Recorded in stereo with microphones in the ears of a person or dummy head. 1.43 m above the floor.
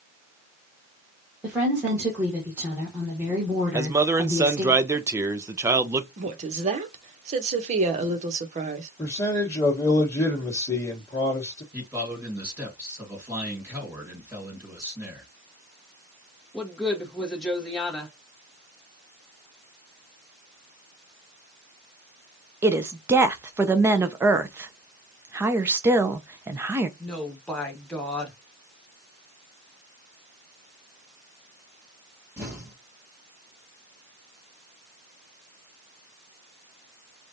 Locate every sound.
1.4 s a woman speaking: 5° right (ahead or behind), 1.7 m
3.7 s a man speaking: 15° right (ahead or behind), 0.6 m
6.2 s a woman speaking: 40° right (ahead or behind), 1.1 m
9.0 s a man speaking: 20° left (ahead or behind), 1.4 m
11.7 s a man speaking: 20° right (ahead or behind), 1.9 m
16.5 s a woman speaking: centre (ahead or behind), 1.2 m
22.6 s a woman speaking: 10° right (ahead or behind), 0.6 m
27.0 s a woman speaking: 5° left (ahead or behind), 1.2 m
32.4 s an explosion: 15° right (ahead or behind), 1.3 m